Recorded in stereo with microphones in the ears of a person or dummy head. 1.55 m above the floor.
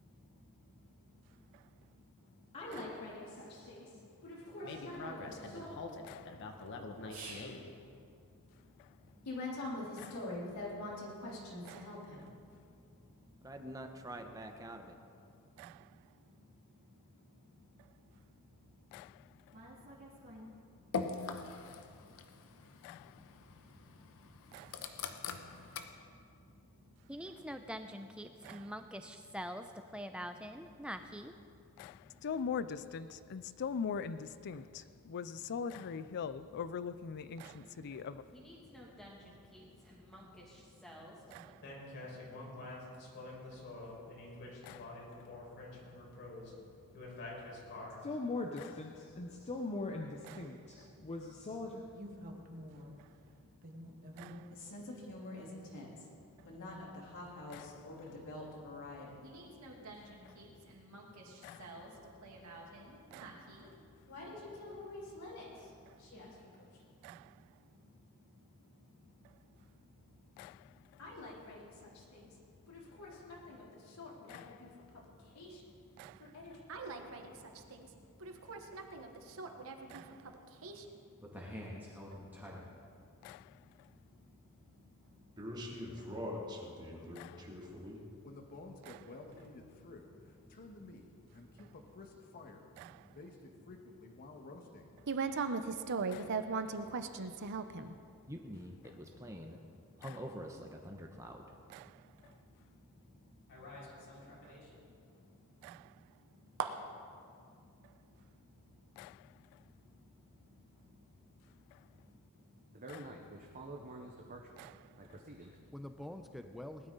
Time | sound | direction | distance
2.5 | a woman speaking | 30° left (ahead or behind) | 2 m
4.6 | a man speaking | 65° left (ahead or behind) | 1.9 m
7.1 | whispering | 35° right (ahead or behind) | 2 m
9.2 | a woman speaking | 85° left | 3.5 m
13.4 | a man speaking | 15° right (ahead or behind) | 1.1 m
19.5 | a woman speaking | 45° right (ahead or behind) | 2.5 m
20.9 | dripping | 70° left (ahead or behind) | 1.0 m
27.1 | a woman speaking | 5° right (ahead or behind) | 0.5 m
32.1 | a woman speaking | 55° left (ahead or behind) | 0.6 m
38.3 | a woman speaking | centre (ahead or behind) | 2.5 m
41.6 | a man speaking | 60° left (ahead or behind) | 5.5 m
47.9 | a woman speaking | 25° left (ahead or behind) | 0.9 m
51.9 | a woman speaking | 45° right (ahead or behind) | 2 m
54.5 | a woman speaking | 60° left (ahead or behind) | 3.5 m
59.2 | a woman speaking | 80° right | 2.5 m
64.1 | a woman speaking | 75° left (ahead or behind) | 5.5 m
71.0 | a woman speaking | 85° left | 3.5 m
76.7 | a woman speaking | 70° right (ahead or behind) | 1.4 m
81.2 | a man speaking | 10° right (ahead or behind) | 2.5 m
85.4 | a man speaking | 20° right (ahead or behind) | 3 m
88.2 | a man speaking | 40° left (ahead or behind) | 1.6 m
95.1 | a woman speaking | 60° right (ahead or behind) | 0.8 m
98.3 | a man speaking | 15° right (ahead or behind) | 0.9 m
103.5 | a man speaking | 65° left (ahead or behind) | 6.5 m
106.6 | a clap | 65° right (ahead or behind) | 0.9 m
112.7 | a man speaking | 40° right (ahead or behind) | 1.1 m
115.7 | a man speaking | centre (ahead or behind) | 0.6 m